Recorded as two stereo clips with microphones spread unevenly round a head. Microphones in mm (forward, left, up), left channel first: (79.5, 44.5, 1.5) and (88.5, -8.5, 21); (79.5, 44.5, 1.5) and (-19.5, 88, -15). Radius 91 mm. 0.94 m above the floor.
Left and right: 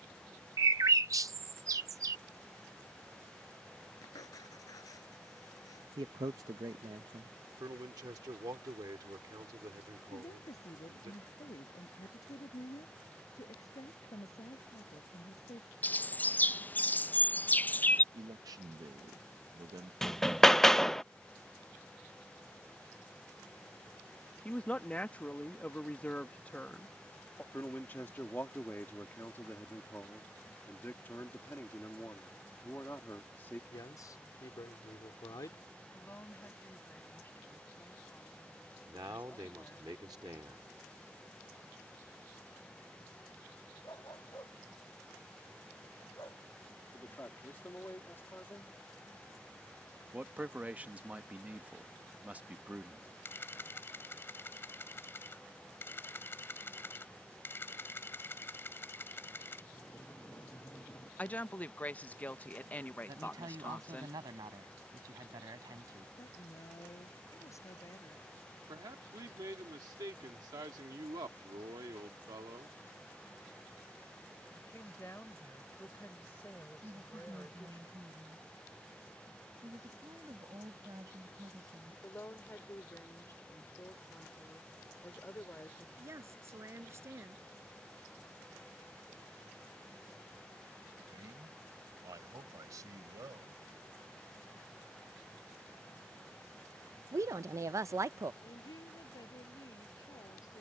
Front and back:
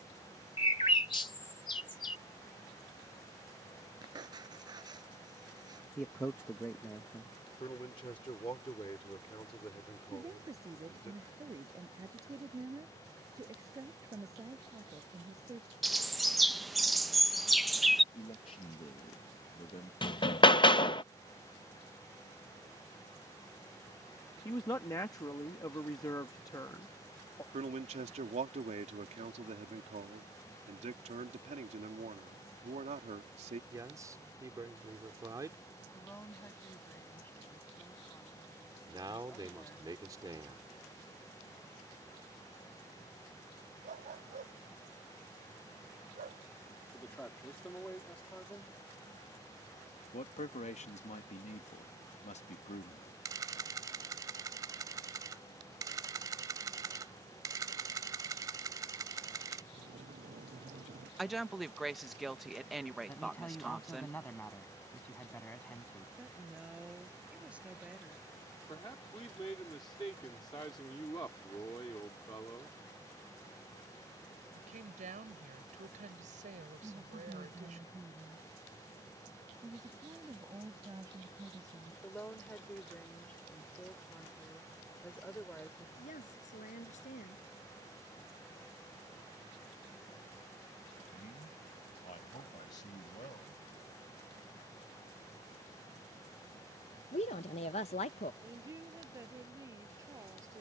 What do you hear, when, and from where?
0.6 s a bird: 85° right
4.0 s writing: 105° left
6.0 s a man speaking: 105° right
7.6 s a man speaking: 90° right
10.1 s a woman speaking: 95° left
15.8 s a bird: 75° left
18.1 s a man speaking: 85° right
20.0 s hammering: 25° left
24.4 s a man speaking: 35° left
27.5 s a man speaking: 165° left
33.7 s a man speaking: 95° left
35.9 s a woman speaking: 45° left
38.9 s a man speaking: 135° right
43.8 s a dog barking: 155° left
46.9 s a man speaking: 50° left
50.1 s a man speaking: 10° right
53.2 s a camera shutter: 145° left
59.7 s breathing: 170° left
61.2 s a woman speaking: 75° left
63.1 s a man speaking: 105° right
66.2 s a woman speaking: 75° left
68.7 s a man speaking: 95° right
74.5 s a woman speaking: 175° left
76.8 s a woman speaking: 130° right
82.0 s a woman speaking: 50° left
86.0 s a woman speaking: 50° right
91.0 s a man speaking: 80° right
97.1 s a woman speaking: 45° right
98.4 s a woman speaking: 95° left